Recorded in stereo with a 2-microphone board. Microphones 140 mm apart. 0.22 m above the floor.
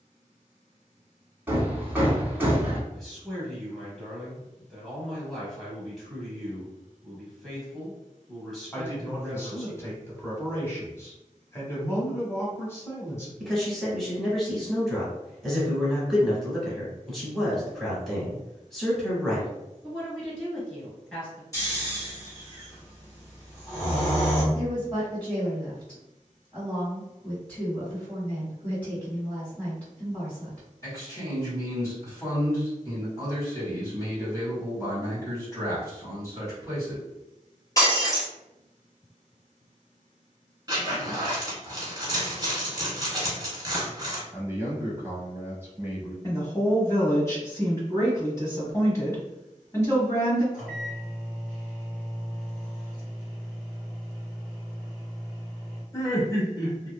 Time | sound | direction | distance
1.5 | hammering | 15° right (ahead or behind) | 0.8 m
2.9 | a man speaking | centre (ahead or behind) | 1.1 m
8.7 | a man speaking | 20° left (ahead or behind) | 1.0 m
13.4 | a man speaking | 5° left (ahead or behind) | 1.2 m
19.8 | a woman speaking | 10° left (ahead or behind) | 1.6 m
21.5 | snoring | 25° left (ahead or behind) | 1.3 m
24.5 | a woman speaking | 10° left (ahead or behind) | 1.8 m
30.8 | a man speaking | 25° left (ahead or behind) | 1.4 m
37.8 | breaking glass | 25° left (ahead or behind) | 1.2 m
40.7 | a zipper | 25° right (ahead or behind) | 1.0 m
44.3 | a man speaking | 15° right (ahead or behind) | 1.0 m
46.2 | a woman speaking | 20° left (ahead or behind) | 1.2 m
50.5 | a microwave | 10° right (ahead or behind) | 1.3 m
55.9 | laughter | 25° left (ahead or behind) | 1.1 m